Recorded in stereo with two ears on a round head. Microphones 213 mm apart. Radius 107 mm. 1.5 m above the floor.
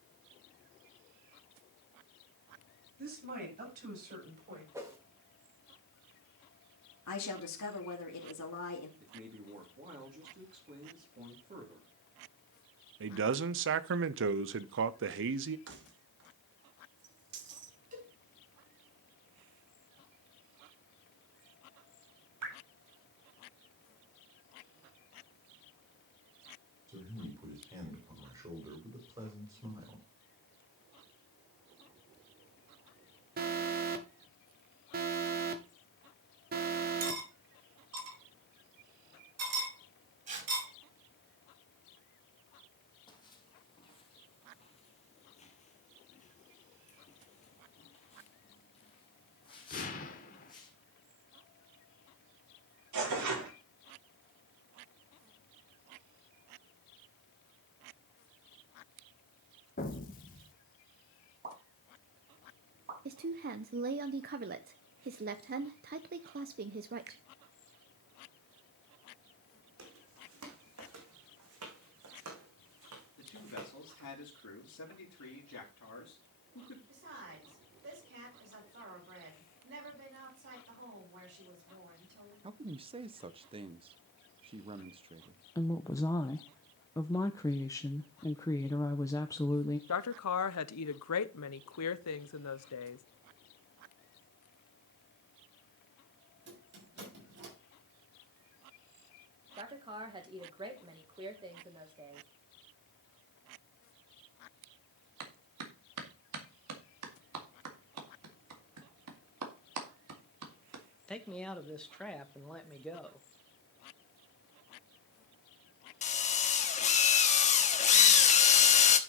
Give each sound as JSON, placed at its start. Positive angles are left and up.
{"t": 3.0, "sound": "a woman speaking", "side_deg": -45, "distance_m": 8.0}
{"t": 4.7, "sound": "a whoosh", "side_deg": -10, "distance_m": 2.0}
{"t": 7.1, "sound": "a woman speaking", "side_deg": 75, "distance_m": 2.0}
{"t": 9.0, "sound": "a man speaking", "side_deg": -35, "distance_m": 2.5}
{"t": 13.0, "sound": "a man speaking", "side_deg": -55, "distance_m": 0.7}
{"t": 15.7, "sound": "keys jangling", "side_deg": -50, "distance_m": 1.4}
{"t": 17.9, "sound": "a cowbell", "side_deg": -40, "distance_m": 6.0}
{"t": 22.4, "sound": "dripping", "side_deg": -75, "distance_m": 4.5}
{"t": 26.9, "sound": "a man speaking", "side_deg": -20, "distance_m": 3.5}
{"t": 33.4, "sound": "an alarm", "side_deg": -40, "distance_m": 1.3}
{"t": 37.0, "sound": "cutlery clinking", "side_deg": -65, "distance_m": 3.5}
{"t": 40.3, "sound": "tearing paper", "side_deg": -35, "distance_m": 4.5}
{"t": 43.1, "sound": "footsteps", "side_deg": 20, "distance_m": 2.5}
{"t": 49.7, "sound": "an explosion", "side_deg": 35, "distance_m": 1.5}
{"t": 52.9, "sound": "tearing paper", "side_deg": -85, "distance_m": 3.5}
{"t": 59.8, "sound": "an explosion", "side_deg": 35, "distance_m": 1.2}
{"t": 61.4, "sound": "a pop", "side_deg": -50, "distance_m": 5.5}
{"t": 63.0, "sound": "a woman speaking", "side_deg": -40, "distance_m": 0.6}
{"t": 67.1, "sound": "a finger snap", "side_deg": -45, "distance_m": 0.9}
{"t": 69.8, "sound": "footsteps", "side_deg": -60, "distance_m": 4.0}
{"t": 73.2, "sound": "a man speaking", "side_deg": 65, "distance_m": 3.0}
{"t": 76.9, "sound": "a woman speaking", "side_deg": -55, "distance_m": 7.0}
{"t": 82.4, "sound": "a man speaking", "side_deg": -25, "distance_m": 0.7}
{"t": 85.5, "sound": "a woman speaking", "side_deg": 15, "distance_m": 0.6}
{"t": 89.9, "sound": "a woman speaking", "side_deg": 75, "distance_m": 0.9}
{"t": 96.5, "sound": "a squeak", "side_deg": -50, "distance_m": 6.5}
{"t": 99.6, "sound": "a woman speaking", "side_deg": -20, "distance_m": 2.0}
{"t": 105.2, "sound": "a clap", "side_deg": -75, "distance_m": 2.0}
{"t": 111.1, "sound": "a man speaking", "side_deg": 5, "distance_m": 1.1}
{"t": 116.0, "sound": "a drill", "side_deg": 30, "distance_m": 1.1}